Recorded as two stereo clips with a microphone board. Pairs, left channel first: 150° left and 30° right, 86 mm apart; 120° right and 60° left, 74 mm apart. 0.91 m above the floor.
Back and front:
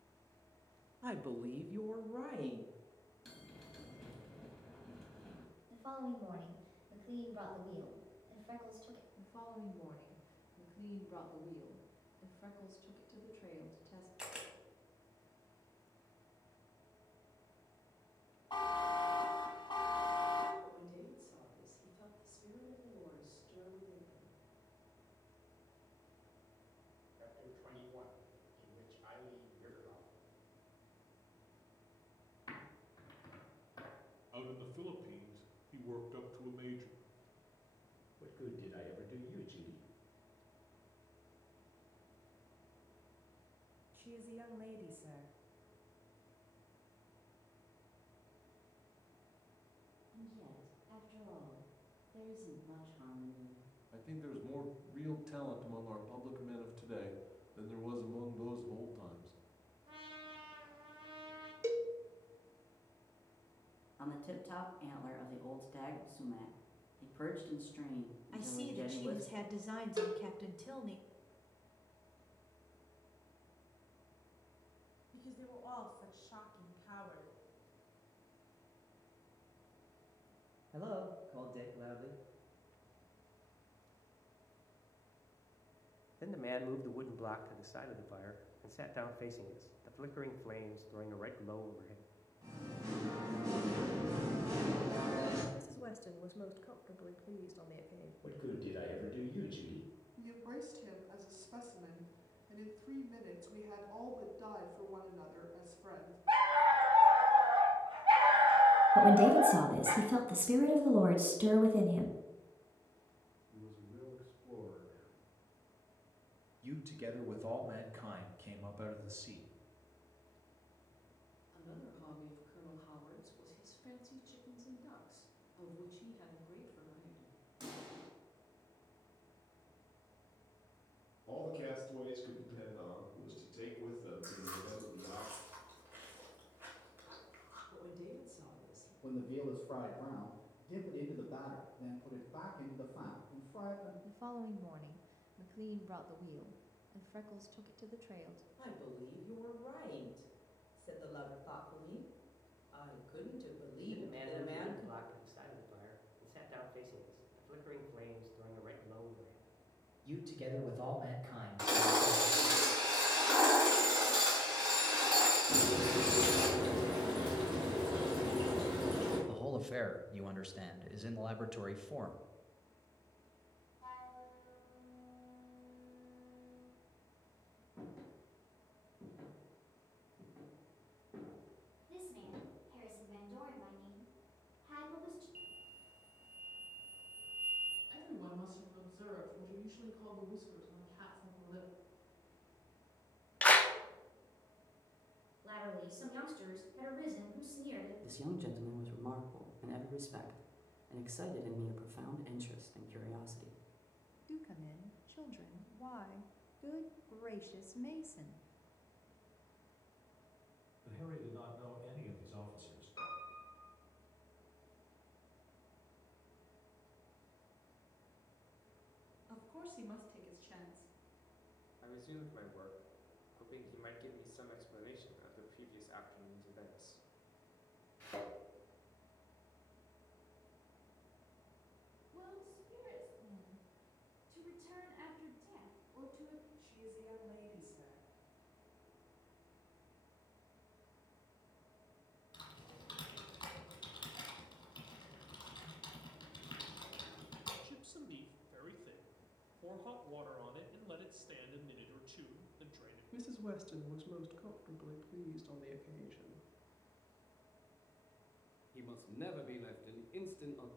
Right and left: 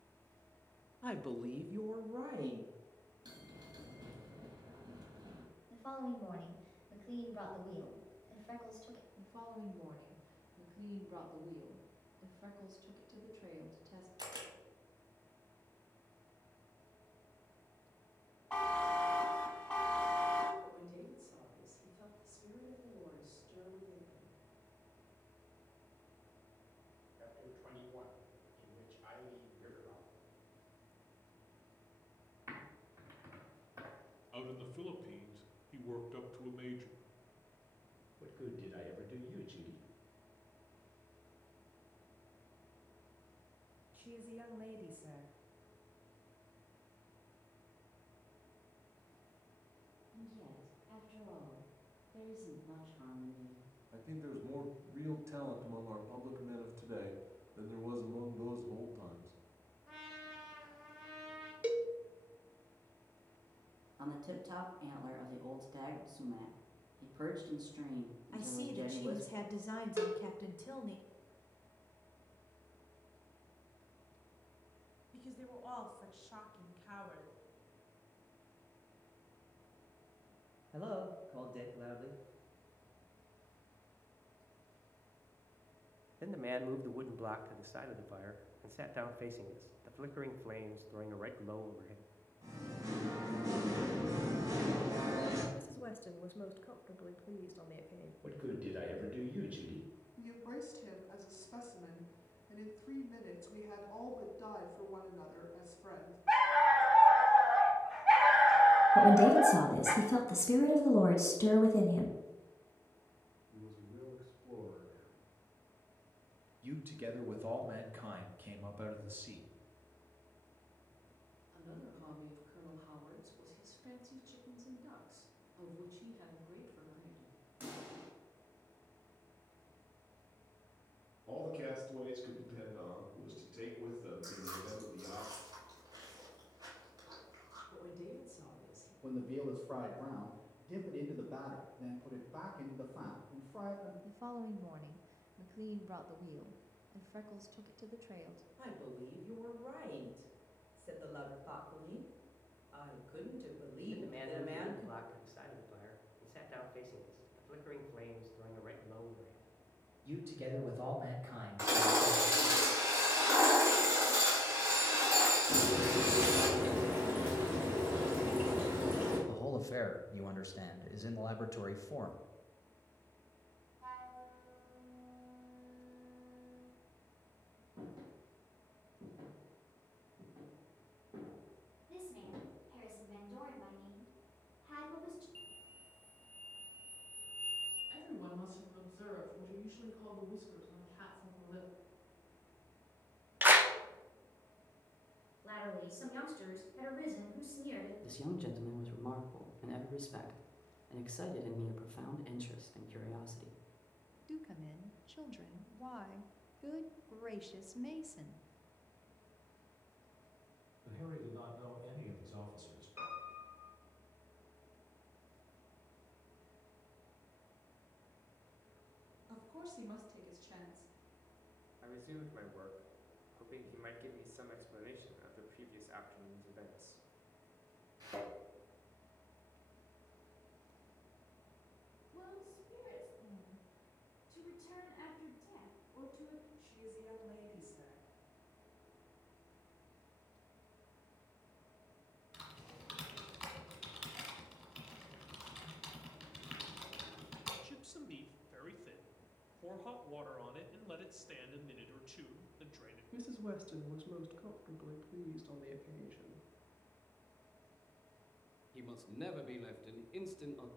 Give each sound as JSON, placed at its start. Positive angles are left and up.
{"t": 1.0, "sound": "a woman speaking", "azimuth_deg": -75, "distance_m": 0.5}
{"t": 3.2, "sound": "a bell", "azimuth_deg": 65, "distance_m": 1.5}
{"t": 5.7, "sound": "a woman speaking", "azimuth_deg": -45, "distance_m": 3.0}
{"t": 9.2, "sound": "a woman speaking", "azimuth_deg": 90, "distance_m": 1.2}
{"t": 14.2, "sound": "a camera shutter", "azimuth_deg": 50, "distance_m": 1.5}
{"t": 18.5, "sound": "a buzzer", "azimuth_deg": 160, "distance_m": 1.0}
{"t": 20.6, "sound": "a woman speaking", "azimuth_deg": 105, "distance_m": 3.0}
{"t": 27.2, "sound": "a man speaking", "azimuth_deg": -10, "distance_m": 3.5}
{"t": 32.5, "sound": "typing on a keyboard", "azimuth_deg": 110, "distance_m": 1.6}
{"t": 34.3, "sound": "a man speaking", "azimuth_deg": -30, "distance_m": 0.9}
{"t": 38.2, "sound": "a man speaking", "azimuth_deg": 115, "distance_m": 1.0}
{"t": 43.9, "sound": "a woman speaking", "azimuth_deg": 10, "distance_m": 0.6}
{"t": 50.1, "sound": "a woman speaking", "azimuth_deg": -20, "distance_m": 1.4}
{"t": 53.9, "sound": "a man speaking", "azimuth_deg": 50, "distance_m": 1.1}
{"t": 59.9, "sound": "a trumpet", "azimuth_deg": -30, "distance_m": 1.6}
{"t": 61.6, "sound": "a cowbell", "azimuth_deg": 5, "distance_m": 0.6}
{"t": 64.0, "sound": "a man speaking", "azimuth_deg": 80, "distance_m": 1.1}
{"t": 68.3, "sound": "a woman speaking", "azimuth_deg": -110, "distance_m": 0.7}
{"t": 70.0, "sound": "a cowbell", "azimuth_deg": 10, "distance_m": 0.9}
{"t": 75.1, "sound": "a woman speaking", "azimuth_deg": 150, "distance_m": 1.2}
{"t": 80.7, "sound": "a man speaking", "azimuth_deg": -5, "distance_m": 0.7}
{"t": 86.2, "sound": "a man speaking", "azimuth_deg": 105, "distance_m": 0.5}
{"t": 92.4, "sound": "singing", "azimuth_deg": 20, "distance_m": 2.0}
{"t": 95.5, "sound": "a woman speaking", "azimuth_deg": -165, "distance_m": 0.6}
{"t": 98.2, "sound": "a man speaking", "azimuth_deg": 130, "distance_m": 1.2}
{"t": 100.2, "sound": "a woman speaking", "azimuth_deg": -70, "distance_m": 1.5}
{"t": 106.3, "sound": "a dog barking", "azimuth_deg": -25, "distance_m": 0.9}
{"t": 109.0, "sound": "a woman speaking", "azimuth_deg": -90, "distance_m": 1.2}
{"t": 113.5, "sound": "a man speaking", "azimuth_deg": 35, "distance_m": 1.9}
{"t": 116.6, "sound": "a man speaking", "azimuth_deg": 10, "distance_m": 1.0}
{"t": 121.5, "sound": "a woman speaking", "azimuth_deg": 100, "distance_m": 1.7}
{"t": 127.6, "sound": "a pop", "azimuth_deg": -5, "distance_m": 1.8}
{"t": 131.3, "sound": "a man speaking", "azimuth_deg": 135, "distance_m": 2.5}
{"t": 134.2, "sound": "chewing", "azimuth_deg": 35, "distance_m": 2.0}
{"t": 137.7, "sound": "a woman speaking", "azimuth_deg": -60, "distance_m": 2.5}
{"t": 139.0, "sound": "a man speaking", "azimuth_deg": 140, "distance_m": 1.0}
{"t": 144.0, "sound": "a woman speaking", "azimuth_deg": 20, "distance_m": 0.6}
{"t": 148.6, "sound": "a woman speaking", "azimuth_deg": 120, "distance_m": 1.7}
{"t": 153.9, "sound": "a man speaking", "azimuth_deg": -45, "distance_m": 1.4}
{"t": 160.1, "sound": "a man speaking", "azimuth_deg": 5, "distance_m": 2.0}
{"t": 161.6, "sound": "hammering", "azimuth_deg": 10, "distance_m": 2.0}
{"t": 165.5, "sound": "frying", "azimuth_deg": -5, "distance_m": 3.0}
{"t": 169.3, "sound": "a man speaking", "azimuth_deg": -110, "distance_m": 0.7}
{"t": 173.8, "sound": "a flute", "azimuth_deg": 120, "distance_m": 3.0}
{"t": 177.8, "sound": "footsteps", "azimuth_deg": 65, "distance_m": 2.5}
{"t": 181.9, "sound": "a woman speaking", "azimuth_deg": -10, "distance_m": 2.5}
{"t": 185.3, "sound": "an explosion", "azimuth_deg": -100, "distance_m": 0.7}
{"t": 187.9, "sound": "a woman speaking", "azimuth_deg": -60, "distance_m": 3.5}
{"t": 193.4, "sound": "a clap", "azimuth_deg": 90, "distance_m": 0.6}
{"t": 195.4, "sound": "a woman speaking", "azimuth_deg": -60, "distance_m": 3.0}
{"t": 198.0, "sound": "a man speaking", "azimuth_deg": -60, "distance_m": 0.8}
{"t": 204.3, "sound": "a woman speaking", "azimuth_deg": 150, "distance_m": 0.5}
{"t": 210.8, "sound": "a man speaking", "azimuth_deg": 40, "distance_m": 2.5}
{"t": 213.0, "sound": "a piano", "azimuth_deg": 105, "distance_m": 2.5}
{"t": 219.3, "sound": "a woman speaking", "azimuth_deg": 40, "distance_m": 1.6}
{"t": 221.8, "sound": "a man speaking", "azimuth_deg": 120, "distance_m": 1.0}
{"t": 228.0, "sound": "a thud", "azimuth_deg": 80, "distance_m": 2.5}
{"t": 232.1, "sound": "a woman speaking", "azimuth_deg": -85, "distance_m": 1.0}
{"t": 236.6, "sound": "a woman speaking", "azimuth_deg": -20, "distance_m": 3.5}
{"t": 242.3, "sound": "typing on a keyboard", "azimuth_deg": 145, "distance_m": 1.5}
{"t": 247.6, "sound": "a man speaking", "azimuth_deg": -25, "distance_m": 0.8}
{"t": 253.1, "sound": "a woman speaking", "azimuth_deg": 35, "distance_m": 0.7}
{"t": 258.7, "sound": "a man speaking", "azimuth_deg": 160, "distance_m": 0.7}